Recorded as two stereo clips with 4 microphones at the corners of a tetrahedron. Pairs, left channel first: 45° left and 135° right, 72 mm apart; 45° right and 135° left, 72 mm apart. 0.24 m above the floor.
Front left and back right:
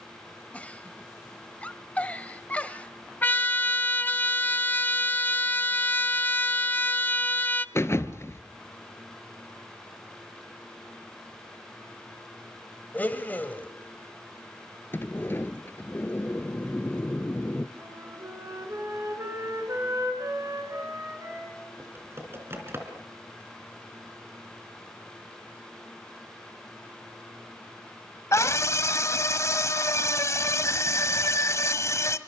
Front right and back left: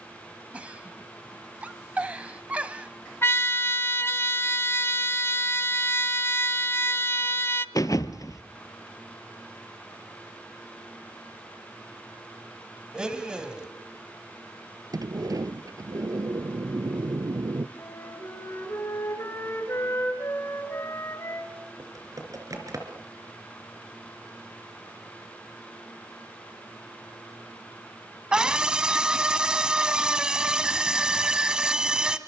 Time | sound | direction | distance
0.5 | a giggle | 90° left | 1.1 m
3.2 | a trumpet | 10° right | 0.6 m
7.8 | a thud | 10° right | 1.1 m
12.9 | a blender | 70° left | 1.6 m
14.9 | a sliding door | 105° left | 0.7 m
17.8 | a flute | 95° right | 4 m
21.8 | typing on a keyboard | 170° left | 4 m
28.3 | a scream | 60° left | 1.3 m